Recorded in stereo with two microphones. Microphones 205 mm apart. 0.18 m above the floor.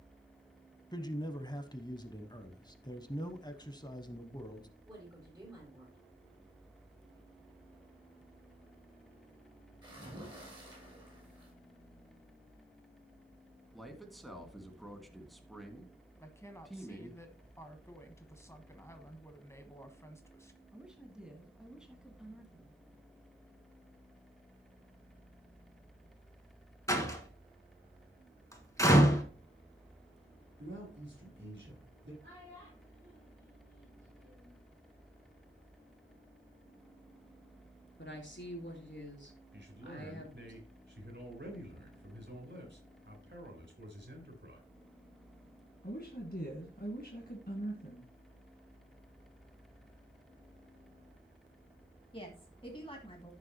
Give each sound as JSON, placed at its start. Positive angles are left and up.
{"t": 0.9, "sound": "a man speaking", "side_deg": 20, "distance_m": 1.0}
{"t": 4.9, "sound": "a woman speaking", "side_deg": -20, "distance_m": 6.0}
{"t": 9.8, "sound": "a splash", "side_deg": -20, "distance_m": 7.0}
{"t": 13.7, "sound": "a man speaking", "side_deg": 0, "distance_m": 1.7}
{"t": 16.1, "sound": "a woman speaking", "side_deg": 15, "distance_m": 1.3}
{"t": 20.7, "sound": "a woman speaking", "side_deg": -5, "distance_m": 1.7}
{"t": 26.9, "sound": "a door slam", "side_deg": 15, "distance_m": 1.7}
{"t": 30.6, "sound": "a man speaking", "side_deg": -55, "distance_m": 8.0}
{"t": 32.2, "sound": "a child speaking", "side_deg": -55, "distance_m": 5.5}
{"t": 38.0, "sound": "a woman speaking", "side_deg": 60, "distance_m": 3.0}
{"t": 39.5, "sound": "a man speaking", "side_deg": -55, "distance_m": 3.5}
{"t": 45.8, "sound": "a woman speaking", "side_deg": 45, "distance_m": 1.6}
{"t": 52.1, "sound": "a woman speaking", "side_deg": 25, "distance_m": 1.5}